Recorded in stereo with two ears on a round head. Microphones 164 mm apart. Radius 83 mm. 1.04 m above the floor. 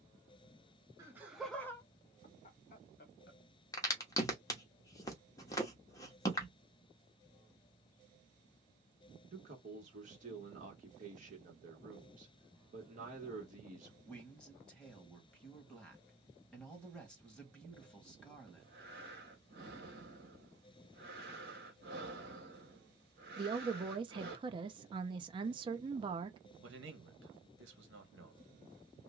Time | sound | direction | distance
1.0 | laughter | 15° right (ahead or behind) | 0.9 m
3.7 | a crack | 20° left (ahead or behind) | 1.0 m
9.3 | a man speaking | 40° right (ahead or behind) | 1.7 m
14.1 | a man speaking | 5° left (ahead or behind) | 1.6 m
18.5 | breathing | 55° right (ahead or behind) | 1.6 m
23.4 | a woman speaking | 25° right (ahead or behind) | 0.6 m
26.6 | a man speaking | 65° right (ahead or behind) | 1.4 m